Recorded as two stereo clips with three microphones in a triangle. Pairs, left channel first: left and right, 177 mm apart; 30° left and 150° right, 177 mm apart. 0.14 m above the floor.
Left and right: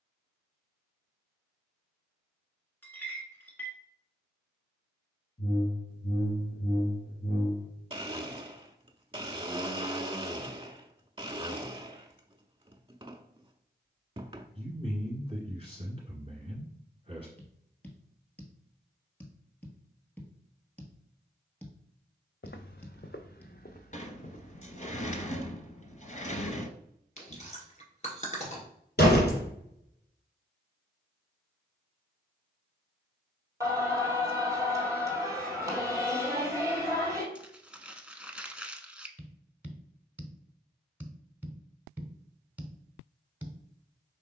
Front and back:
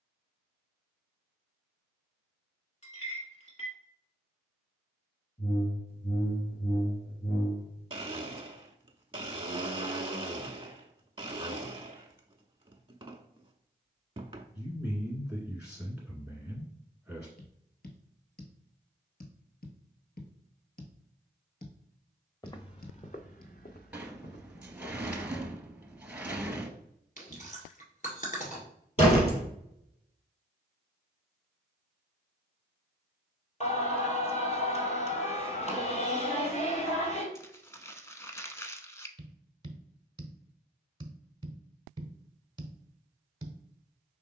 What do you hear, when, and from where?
2.8 s a clink: 20° left, 1.2 m
5.4 s a whoosh: 65° left, 2.5 m
7.9 s a blender: 120° right, 0.6 m
14.6 s a man speaking: 75° right, 1.7 m
17.4 s tapping: 10° left, 1.2 m
22.4 s footsteps: 100° left, 0.8 m; by 24.9 s 40° left, 1.6 m
23.9 s a sliding door: 130° left, 0.7 m
27.2 s chewing: 55° left, 1.6 m
29.0 s a door slam: 80° left, 2.5 m
33.6 s singing: 20° right, 1.7 m
37.4 s crumpling: 15° right, 0.5 m
39.2 s tapping: 155° right, 1.0 m